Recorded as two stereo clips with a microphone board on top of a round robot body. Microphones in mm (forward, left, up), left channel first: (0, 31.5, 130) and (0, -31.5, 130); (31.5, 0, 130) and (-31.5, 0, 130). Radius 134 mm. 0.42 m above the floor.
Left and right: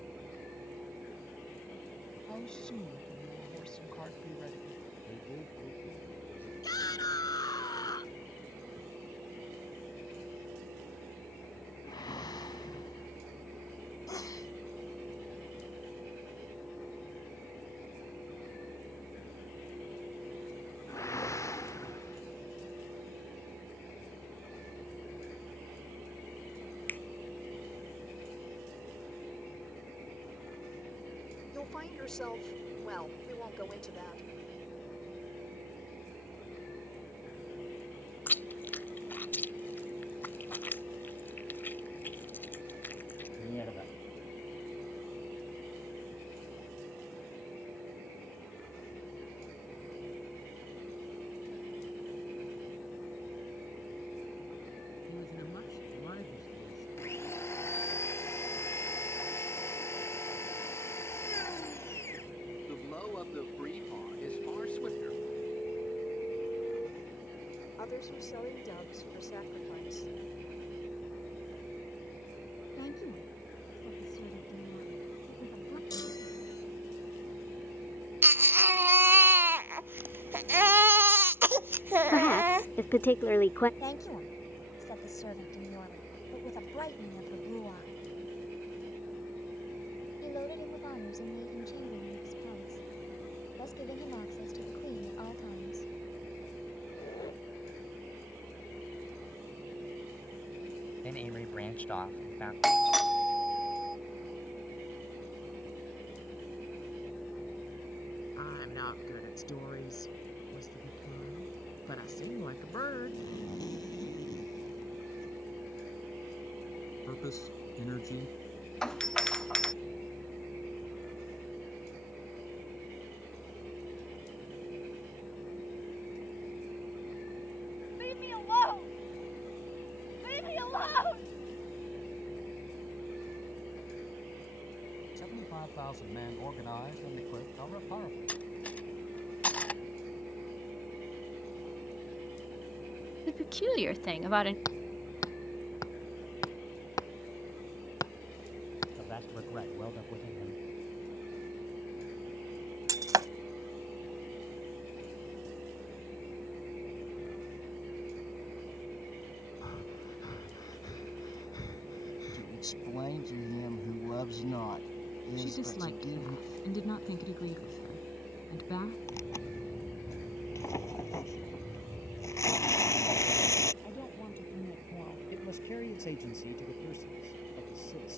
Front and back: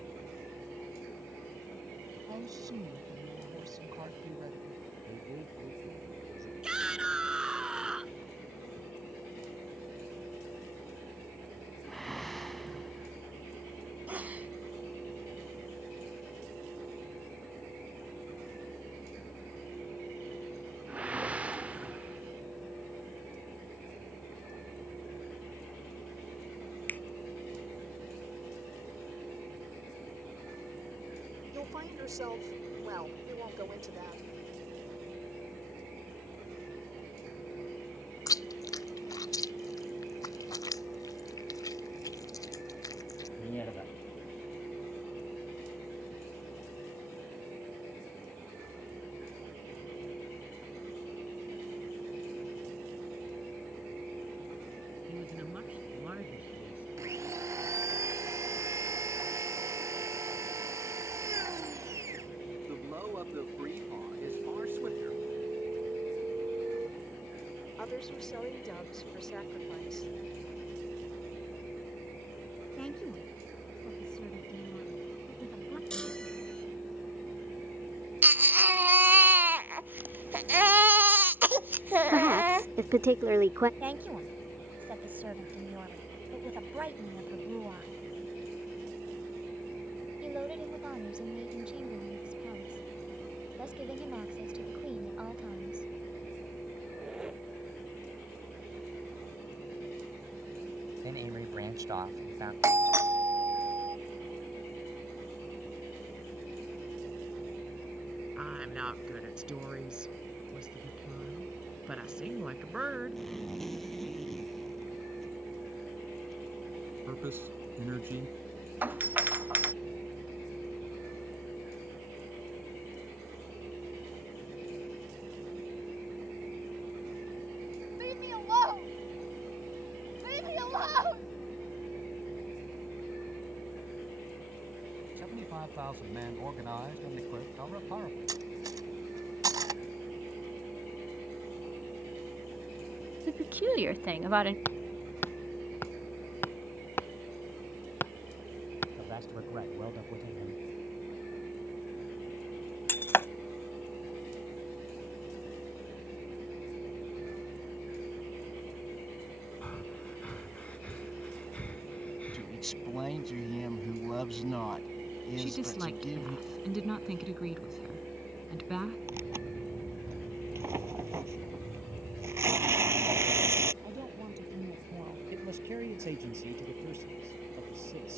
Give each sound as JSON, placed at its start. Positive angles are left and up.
{"t": 2.3, "sound": "a woman speaking", "azimuth_deg": 165}
{"t": 5.1, "sound": "a man speaking", "azimuth_deg": 150}
{"t": 6.6, "sound": "a shout", "azimuth_deg": 100}
{"t": 11.8, "sound": "a whoosh", "azimuth_deg": 85}
{"t": 14.1, "sound": "a sneeze", "azimuth_deg": 115}
{"t": 20.9, "sound": "a whoosh", "azimuth_deg": 115}
{"t": 26.9, "sound": "a finger snap", "azimuth_deg": 45}
{"t": 31.5, "sound": "a woman speaking", "azimuth_deg": 170}
{"t": 38.3, "sound": "chewing", "azimuth_deg": 30}
{"t": 43.4, "sound": "a man speaking", "azimuth_deg": 50}
{"t": 55.1, "sound": "a man speaking", "azimuth_deg": 110}
{"t": 57.0, "sound": "a blender", "azimuth_deg": 140}
{"t": 62.7, "sound": "a man speaking", "azimuth_deg": 150}
{"t": 64.3, "sound": "an alarm", "azimuth_deg": 130}
{"t": 67.8, "sound": "a woman speaking", "azimuth_deg": 80}
{"t": 72.8, "sound": "a woman speaking", "azimuth_deg": 75}
{"t": 75.9, "sound": "a chime", "azimuth_deg": 75}
{"t": 78.2, "sound": "a baby crying", "azimuth_deg": -135}
{"t": 82.1, "sound": "a woman speaking", "azimuth_deg": 140}
{"t": 83.8, "sound": "a woman speaking", "azimuth_deg": 115}
{"t": 90.2, "sound": "a woman speaking", "azimuth_deg": 105}
{"t": 96.8, "sound": "a squeak", "azimuth_deg": 100}
{"t": 101.0, "sound": "a man speaking", "azimuth_deg": 155}
{"t": 102.6, "sound": "a doorbell", "azimuth_deg": 180}
{"t": 108.4, "sound": "a woman speaking", "azimuth_deg": 105}
{"t": 113.2, "sound": "a zipper", "azimuth_deg": 85}
{"t": 117.1, "sound": "a man speaking", "azimuth_deg": 125}
{"t": 118.8, "sound": "a doorbell", "azimuth_deg": 160}
{"t": 128.0, "sound": "a shout", "azimuth_deg": 145}
{"t": 135.2, "sound": "a man speaking", "azimuth_deg": 120}
{"t": 138.3, "sound": "cutlery clinking", "azimuth_deg": 155}
{"t": 143.3, "sound": "a woman speaking", "azimuth_deg": 170}
{"t": 144.7, "sound": "hammering", "azimuth_deg": 55}
{"t": 149.0, "sound": "a man speaking", "azimuth_deg": 155}
{"t": 152.9, "sound": "breaking glass", "azimuth_deg": -55}
{"t": 159.6, "sound": "breathing", "azimuth_deg": 70}
{"t": 162.3, "sound": "a man speaking", "azimuth_deg": 85}
{"t": 165.4, "sound": "a woman speaking", "azimuth_deg": 95}
{"t": 169.1, "sound": "tearing paper", "azimuth_deg": 130}
{"t": 173.8, "sound": "a woman speaking", "azimuth_deg": 145}
{"t": 175.3, "sound": "a man speaking", "azimuth_deg": 135}